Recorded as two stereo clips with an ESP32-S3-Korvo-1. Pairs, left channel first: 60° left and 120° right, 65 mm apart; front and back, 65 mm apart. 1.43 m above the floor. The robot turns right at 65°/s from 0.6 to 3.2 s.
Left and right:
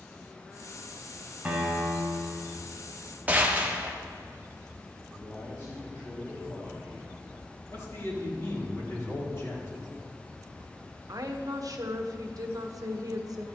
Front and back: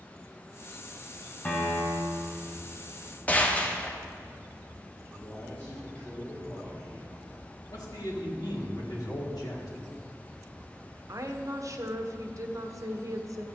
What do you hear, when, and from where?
1.4 s a piano: 55° right, 1.8 m; by 2.4 s straight ahead, 1.8 m
3.3 s a gunshot: 65° right, 1.2 m
5.1 s a man speaking: 60° left, 3.5 m
7.7 s a man speaking: 15° left, 3.5 m
11.1 s a woman speaking: 145° right, 1.1 m